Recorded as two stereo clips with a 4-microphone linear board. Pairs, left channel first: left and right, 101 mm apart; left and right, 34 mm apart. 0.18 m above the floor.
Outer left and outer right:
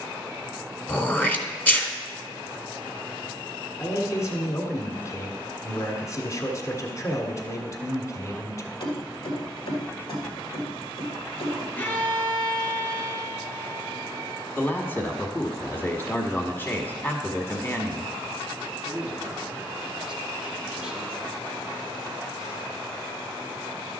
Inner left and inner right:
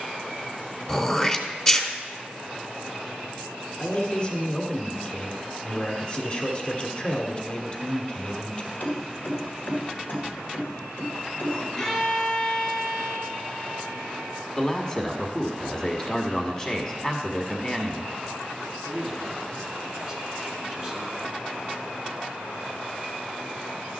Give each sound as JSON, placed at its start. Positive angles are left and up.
{"t": 0.9, "sound": "throat clearing", "side_deg": 20, "distance_m": 1.1}
{"t": 3.8, "sound": "a man speaking", "side_deg": 35, "distance_m": 1.3}
{"t": 8.8, "sound": "keys jangling", "side_deg": 55, "distance_m": 2.0}
{"t": 11.8, "sound": "a violin", "side_deg": 20, "distance_m": 1.7}
{"t": 14.6, "sound": "a man speaking", "side_deg": 20, "distance_m": 1.3}
{"t": 18.8, "sound": "a man speaking", "side_deg": -10, "distance_m": 2.5}